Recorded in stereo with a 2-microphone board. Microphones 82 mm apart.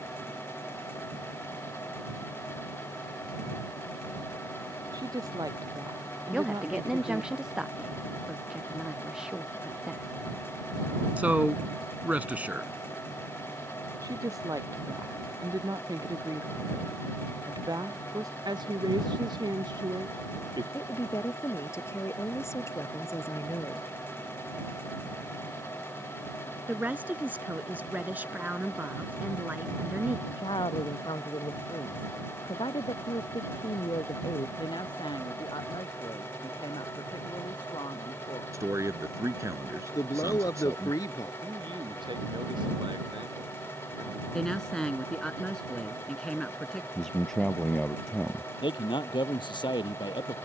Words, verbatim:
She disliked Beth. You'll have to get an injunction to stop me. Both Jeff and I were sure about that. So, rest assured. She disliked Beth and did not think it agreed with her. And Beth was, as he raised his hands to her, it would be better for me to carry only such weapons as I know. The rest of his coat is reddish-brown above and light underneath. Child was encountered in the street. Provided that he was fifteen years of age, they now sang with the utmost grace and came out particularly strong and full. Story of the three calendars. The blow of the pre-vote. You take notice of my example. They now sang with the utmost grace and came out particularly. He's been traveling out of town. They cannot govern society by epithet.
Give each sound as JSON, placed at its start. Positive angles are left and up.
{"t": 4.9, "sound": "a woman speaking", "side_deg": -50}
{"t": 6.3, "sound": "a woman speaking", "side_deg": -10}
{"t": 11.2, "sound": "a man speaking", "side_deg": -20}
{"t": 14.0, "sound": "a woman speaking", "side_deg": -45}
{"t": 18.4, "sound": "a woman speaking", "side_deg": -60}
{"t": 20.7, "sound": "a woman speaking", "side_deg": 35}
{"t": 26.7, "sound": "a woman speaking", "side_deg": -20}
{"t": 30.3, "sound": "a woman speaking", "side_deg": 75}
{"t": 34.6, "sound": "a woman speaking", "side_deg": 65}
{"t": 38.5, "sound": "a man speaking", "side_deg": -40}
{"t": 39.9, "sound": "a man speaking", "side_deg": 50}
{"t": 41.4, "sound": "a man speaking", "side_deg": -70}
{"t": 44.3, "sound": "a woman speaking", "side_deg": 10}
{"t": 47.0, "sound": "a man speaking", "side_deg": 5}
{"t": 48.6, "sound": "a man speaking", "side_deg": 70}